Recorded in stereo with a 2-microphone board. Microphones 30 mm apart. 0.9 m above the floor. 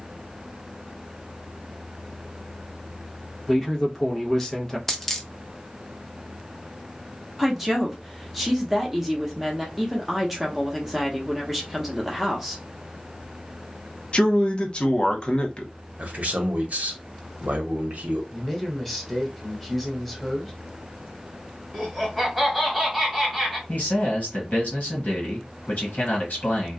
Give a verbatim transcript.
Later, the pony was sent up. By Jove, she's that easy with men that even I tremble with anxiety whenever she comes into the house. Surely the two are connected. After some weeks, my wound healed. You made a mistake in accusing this host? He says that business and duty, which he cannot explain,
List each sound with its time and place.
3.5 s a man speaking: 15° left (ahead or behind), 0.9 m
4.9 s a dropped coin: 15° left (ahead or behind), 0.5 m
7.4 s a woman speaking: 10° right (ahead or behind), 0.8 m
14.1 s a man speaking: 35° left (ahead or behind), 0.7 m
16.0 s a man speaking: 55° right (ahead or behind), 1.1 m
18.3 s a man speaking: 5° left (ahead or behind), 1.1 m
21.7 s laughter: 5° left (ahead or behind), 1.4 m
23.7 s a man speaking: 55° left (ahead or behind), 1.6 m